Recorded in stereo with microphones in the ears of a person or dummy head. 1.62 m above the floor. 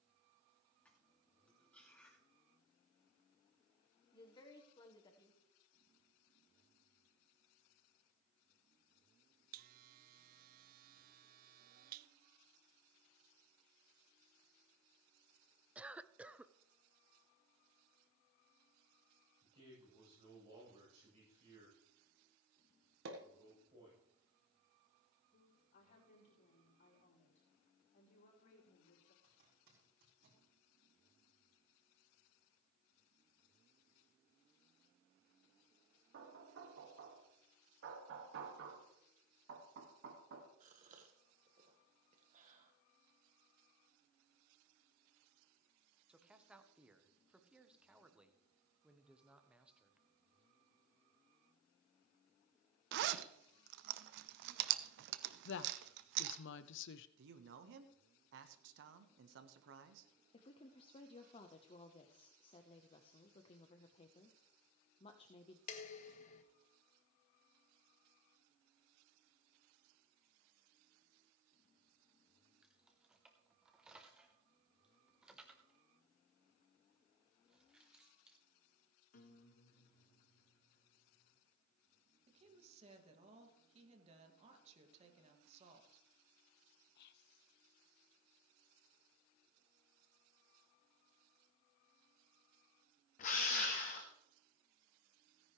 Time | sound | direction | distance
0.8 | cutlery clinking | 10° left (ahead or behind) | 2 m
4.1 | a woman speaking | 25° left (ahead or behind) | 1.3 m
9.5 | a buzzer | 50° right (ahead or behind) | 0.6 m
15.8 | a cough | 5° right (ahead or behind) | 0.5 m
19.4 | a man speaking | 35° right (ahead or behind) | 9 m
23.1 | a pop | 70° right (ahead or behind) | 1.5 m
25.3 | a woman speaking | 60° left (ahead or behind) | 4.5 m
29.2 | a zipper | 65° right (ahead or behind) | 4.5 m
36.1 | knocking | 70° right (ahead or behind) | 1.8 m
40.6 | a gasp | 40° right (ahead or behind) | 1.4 m
46.1 | a man speaking | 5° right (ahead or behind) | 1.0 m
52.9 | a zipper | 60° right (ahead or behind) | 0.6 m
55.5 | a woman speaking | 70° left (ahead or behind) | 0.6 m
57.2 | a man speaking | 70° right (ahead or behind) | 1.2 m
60.3 | a woman speaking | 35° left (ahead or behind) | 1.0 m
65.7 | dishes clattering | 45° left (ahead or behind) | 1.0 m
72.6 | keys jangling | 5° right (ahead or behind) | 0.7 m
79.1 | a guitar | 50° left (ahead or behind) | 1.5 m
82.3 | a woman speaking | 35° right (ahead or behind) | 2 m
87.0 | whispering | 60° left (ahead or behind) | 0.9 m
93.2 | a drill | 45° left (ahead or behind) | 1.3 m